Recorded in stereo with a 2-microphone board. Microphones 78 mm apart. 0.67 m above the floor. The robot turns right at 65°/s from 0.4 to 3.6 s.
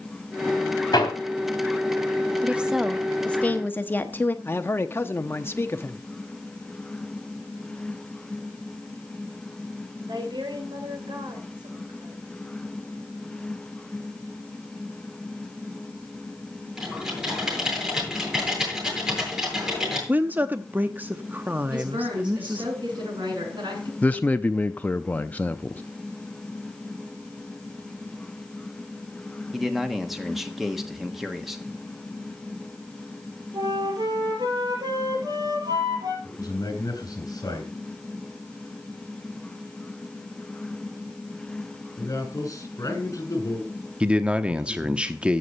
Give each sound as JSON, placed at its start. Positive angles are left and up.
{"t": 0.9, "sound": "hammering", "side_deg": 65, "distance_m": 3.5}
{"t": 2.4, "sound": "a woman speaking", "azimuth_deg": -35, "distance_m": 1.0}
{"t": 4.5, "sound": "a man speaking", "side_deg": 30, "distance_m": 0.9}
{"t": 10.1, "sound": "a woman speaking", "side_deg": -70, "distance_m": 3.5}
{"t": 16.8, "sound": "typing on a keyboard", "side_deg": -5, "distance_m": 9.0}
{"t": 20.1, "sound": "a woman speaking", "side_deg": -25, "distance_m": 0.7}
{"t": 21.7, "sound": "a woman speaking", "side_deg": -75, "distance_m": 6.0}
{"t": 24.0, "sound": "a man speaking", "side_deg": 20, "distance_m": 0.5}
{"t": 29.5, "sound": "a man speaking", "side_deg": -5, "distance_m": 1.2}
{"t": 33.5, "sound": "a flute", "side_deg": -60, "distance_m": 4.5}
{"t": 36.2, "sound": "a man speaking", "side_deg": 55, "distance_m": 3.5}
{"t": 42.0, "sound": "a man speaking", "side_deg": 45, "distance_m": 6.5}
{"t": 44.0, "sound": "a man speaking", "side_deg": -15, "distance_m": 0.8}